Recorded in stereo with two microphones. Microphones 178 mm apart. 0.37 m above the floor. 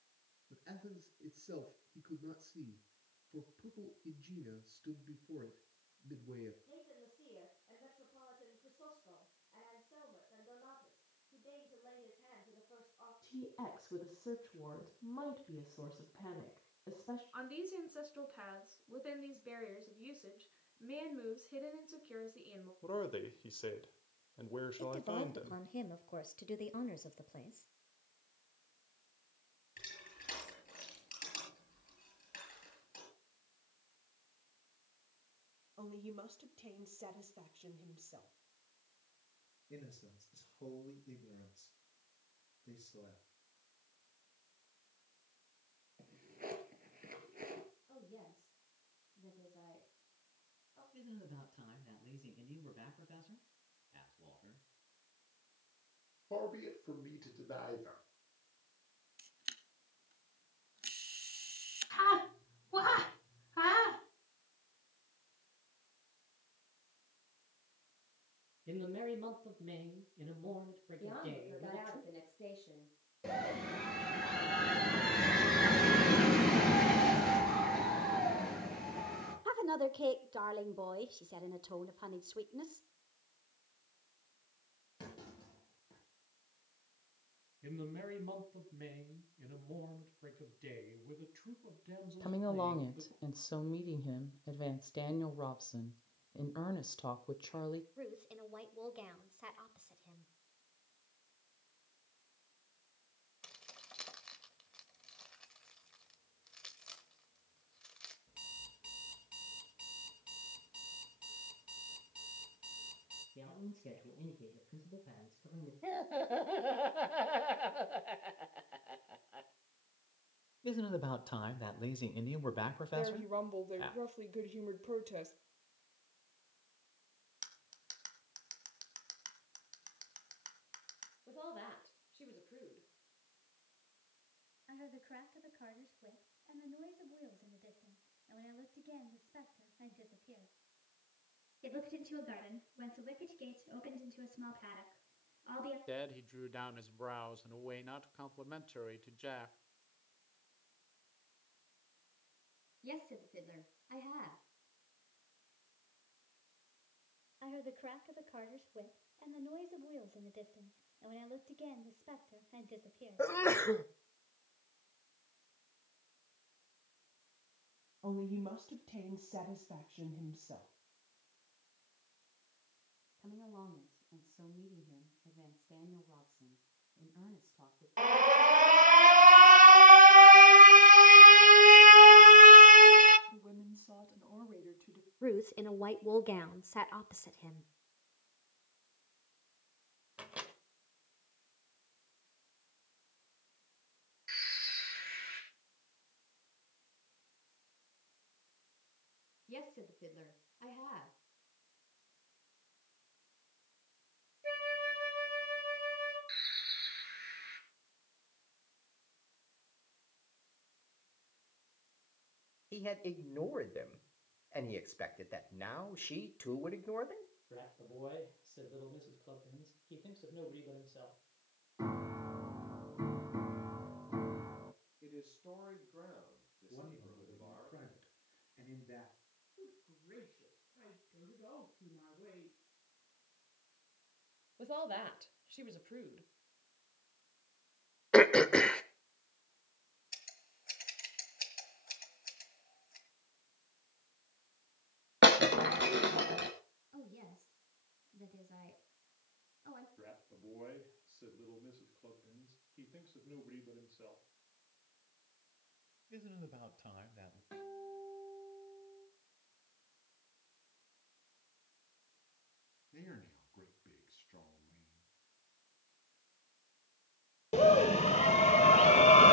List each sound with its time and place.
0.5 s a man speaking: 65° right (ahead or behind), 4 m
6.7 s a woman speaking: 25° left (ahead or behind), 8.5 m
13.2 s a woman speaking: 20° left (ahead or behind), 4 m
17.3 s a woman speaking: 5° right (ahead or behind), 4 m
22.8 s a man speaking: 30° left (ahead or behind), 1.5 m
24.8 s a woman speaking: 50° left (ahead or behind), 1.3 m
29.8 s crushing: 50° left (ahead or behind), 8 m
35.8 s a woman speaking: 35° right (ahead or behind), 2 m
39.7 s a man speaking: 40° left (ahead or behind), 5.5 m
46.0 s a drawer: 50° right (ahead or behind), 2 m
47.9 s a woman speaking: 25° left (ahead or behind), 8.5 m
50.9 s a man speaking: 45° right (ahead or behind), 4 m
56.3 s a man speaking: 20° left (ahead or behind), 8.5 m
59.2 s a camera shutter: 60° right (ahead or behind), 0.6 m
61.9 s a scream: 20° left (ahead or behind), 4.5 m
68.7 s a man speaking: 40° right (ahead or behind), 4.5 m
71.0 s a woman speaking: 35° left (ahead or behind), 8 m
73.2 s a scream: centre (ahead or behind), 7.5 m
79.5 s a woman speaking: 25° right (ahead or behind), 1.2 m
85.0 s a clunk: 25° left (ahead or behind), 8.5 m
87.6 s a man speaking: 65° right (ahead or behind), 3.5 m
92.2 s a woman speaking: 25° left (ahead or behind), 1.1 m
98.0 s a woman speaking: 5° right (ahead or behind), 2 m
103.4 s keys jangling: 5° left (ahead or behind), 1.2 m
108.3 s an alarm clock: 5° right (ahead or behind), 2.5 m
113.3 s a man speaking: 45° left (ahead or behind), 4 m
115.8 s laughter: 10° right (ahead or behind), 1.8 m
120.6 s a man speaking: 30° left (ahead or behind), 1.3 m
123.0 s a woman speaking: 40° right (ahead or behind), 1.4 m
127.4 s cutlery clinking: 45° right (ahead or behind), 1.4 m
131.3 s a woman speaking: 10° left (ahead or behind), 6.5 m
134.7 s a woman speaking: 65° right (ahead or behind), 3 m
141.6 s a woman speaking: 55° right (ahead or behind), 5 m
145.9 s a man speaking: 5° left (ahead or behind), 1.0 m
152.8 s a woman speaking: 60° right (ahead or behind), 3.5 m
157.4 s a woman speaking: 40° right (ahead or behind), 1.8 m
163.2 s a sneeze: 15° left (ahead or behind), 1.2 m
168.0 s a woman speaking: 35° right (ahead or behind), 2 m
173.2 s a woman speaking: 15° right (ahead or behind), 2.5 m
178.0 s an alarm: 50° right (ahead or behind), 0.8 m
183.3 s a woman speaking: 10° right (ahead or behind), 3.5 m
185.2 s a woman speaking: 10° left (ahead or behind), 0.8 m
190.2 s a microwave: 5° right (ahead or behind), 1.4 m
194.3 s a bird: 55° right (ahead or behind), 5 m
199.5 s a woman speaking: 45° left (ahead or behind), 3.5 m
204.4 s a flute: 65° right (ahead or behind), 1.9 m
206.3 s a bird: 70° right (ahead or behind), 1.8 m
212.7 s a man speaking: 10° left (ahead or behind), 1.6 m
217.5 s a man speaking: 25° left (ahead or behind), 9 m
221.8 s a piano: 20° right (ahead or behind), 0.7 m
225.0 s a man speaking: 5° right (ahead or behind), 8 m
226.7 s a man speaking: 45° left (ahead or behind), 6.5 m
229.6 s a woman speaking: 55° left (ahead or behind), 7.5 m
234.6 s a woman speaking: 50° right (ahead or behind), 1.6 m
238.1 s throat clearing: 5° left (ahead or behind), 0.9 m
240.1 s scissors: 55° left (ahead or behind), 1.7 m
245.2 s breaking glass: 85° right, 2.5 m
246.9 s a woman speaking: 60° right (ahead or behind), 3.5 m
250.0 s a man speaking: 10° right (ahead or behind), 8 m
256.1 s a man speaking: 55° right (ahead or behind), 1.5 m
257.5 s a guitar: 5° left (ahead or behind), 7.5 m
262.9 s a man speaking: 60° left (ahead or behind), 3 m
267.5 s a scream: 40° left (ahead or behind), 1.9 m